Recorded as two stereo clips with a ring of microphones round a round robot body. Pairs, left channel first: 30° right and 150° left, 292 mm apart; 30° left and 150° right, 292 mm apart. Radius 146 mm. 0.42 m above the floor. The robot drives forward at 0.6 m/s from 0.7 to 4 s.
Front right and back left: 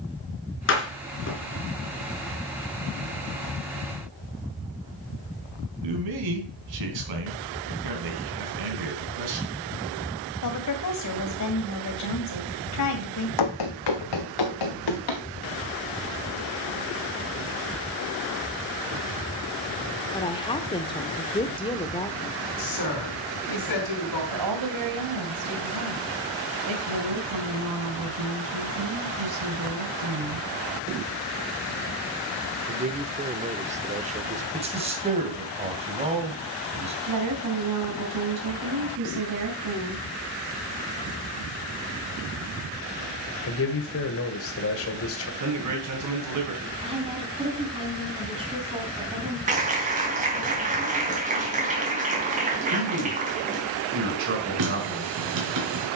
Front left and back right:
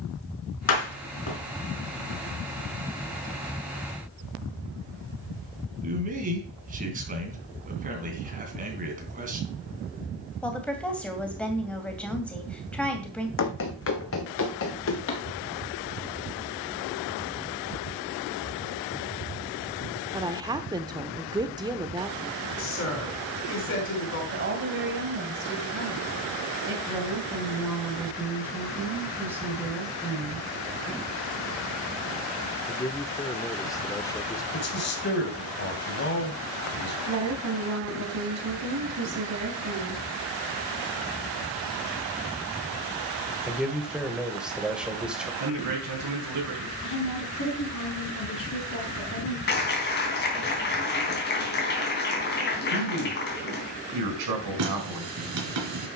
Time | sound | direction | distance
0.7 | a door slam | 20° left | 3.5 m
5.8 | a man speaking | 145° left | 3 m
10.4 | a woman speaking | 55° right | 2.5 m
13.4 | running footsteps | 20° right | 1.6 m
20.1 | a woman speaking | 85° right | 0.9 m
22.6 | a woman speaking | 20° right | 4.5 m
24.3 | a woman speaking | 160° left | 3 m
26.9 | a woman speaking | 125° left | 3 m
32.7 | a man speaking | 100° left | 0.9 m
34.5 | a man speaking | 80° left | 3 m
37.1 | a woman speaking | 175° left | 3.5 m
43.5 | a man speaking | 65° right | 1.8 m
45.4 | a man speaking | straight behind | 5 m
46.8 | a woman speaking | 80° left | 3.5 m
49.5 | a clap | 85° left | 3.5 m
52.7 | a man speaking | 160° right | 5.5 m
54.6 | a running tap | 175° left | 4 m